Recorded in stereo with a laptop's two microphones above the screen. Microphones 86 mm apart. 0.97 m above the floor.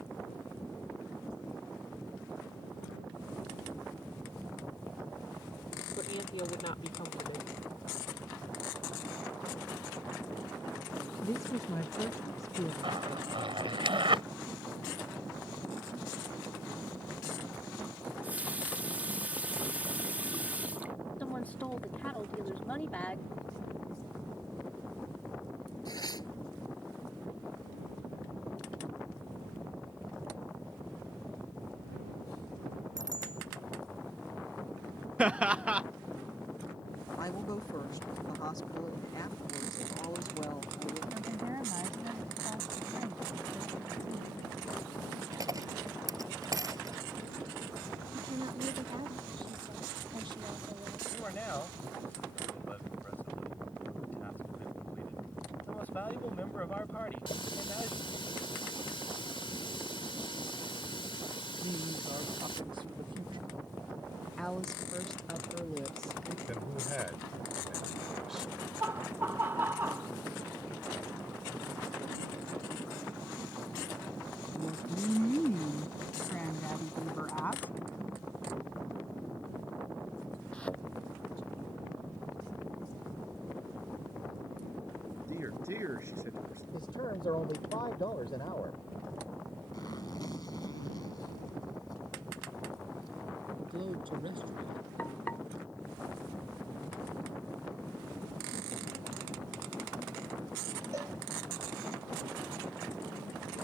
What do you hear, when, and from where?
6.0 s a woman speaking: 80° left
11.2 s a woman speaking: 35° left (ahead or behind)
12.8 s a zipper: 75° right (ahead or behind)
18.0 s a running tap: 20° right (ahead or behind)
21.2 s a woman speaking: 15° left (ahead or behind)
25.9 s tearing paper: 50° left (ahead or behind)
33.0 s a bicycle bell: 45° right (ahead or behind)
35.2 s laughter: 15° right (ahead or behind)
37.2 s a woman speaking: 45° left (ahead or behind)
41.1 s a woman speaking: 35° right (ahead or behind)
45.3 s a dropped coin: 45° right (ahead or behind)
48.1 s a woman speaking: 65° right (ahead or behind)
51.1 s a man speaking: 20° left (ahead or behind)
57.3 s a running tap: 85° left
61.6 s a woman speaking: 65° right (ahead or behind)
64.4 s a woman speaking: 5° left (ahead or behind)
66.5 s a man speaking: 5° right (ahead or behind)
68.8 s laughter: 25° right (ahead or behind)
74.5 s a woman speaking: 20° left (ahead or behind)
80.5 s a thud: 15° left (ahead or behind)
85.3 s a man speaking: 30° right (ahead or behind)
86.7 s a man speaking: 60° left (ahead or behind)
89.7 s a zipper: 50° left (ahead or behind)
93.6 s a man speaking: 70° right (ahead or behind)
95.0 s frying: 25° left (ahead or behind)
100.9 s a cowbell: 35° right (ahead or behind)